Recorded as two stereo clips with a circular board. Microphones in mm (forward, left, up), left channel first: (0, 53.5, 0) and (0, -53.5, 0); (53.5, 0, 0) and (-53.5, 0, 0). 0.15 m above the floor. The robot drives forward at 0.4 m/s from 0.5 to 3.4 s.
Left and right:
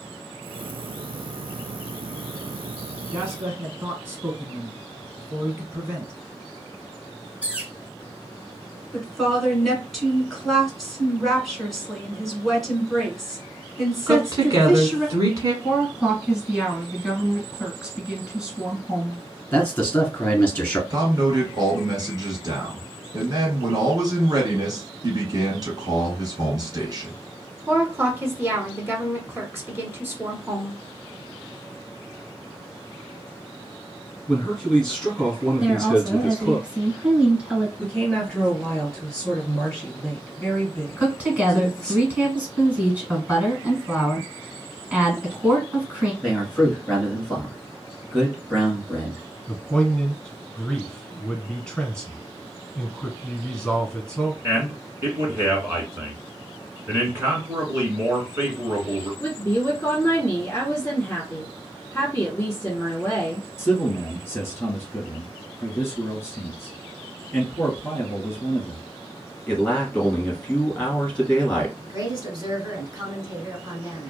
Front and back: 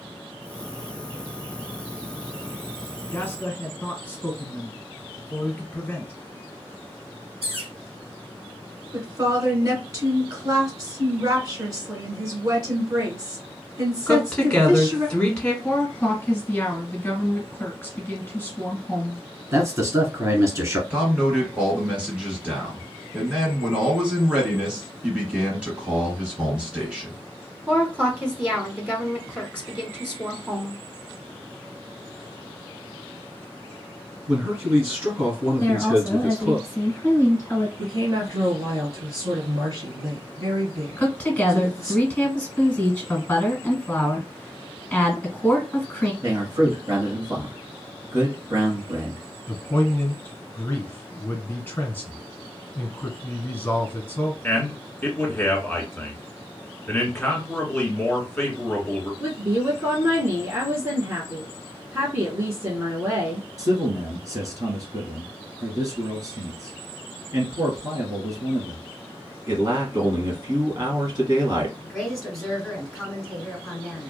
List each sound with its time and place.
3.1 s a man speaking: 50° right, 1.3 m; by 6.1 s 55° right, 1.3 m
7.4 s a bird: 170° right, 1.0 m
8.9 s a woman speaking: 175° left, 1.3 m
14.1 s a woman speaking: 75° right, 1.4 m
15.6 s a woman speaking: 25° right, 1.4 m
19.5 s a man speaking: 145° left, 1.2 m
20.9 s a man speaking: 110° right, 1.5 m
27.7 s a woman speaking: 130° right, 1.2 m
34.3 s a man speaking: 175° left, 1.1 m
35.6 s a woman speaking: 25° right, 1.3 m
37.8 s a woman speaking: 170° left, 1.9 m
41.0 s a woman speaking: 50° right, 1.2 m
46.2 s a man speaking: straight behind, 1.6 m
49.5 s a man speaking: 20° left, 1.2 m
54.4 s a man speaking: 75° right, 1.6 m
59.2 s a woman speaking: 145° left, 1.5 m
63.6 s a man speaking: 150° left, 1.5 m
69.5 s a man speaking: 165° left, 1.6 m
71.8 s a woman speaking: 90° right, 1.5 m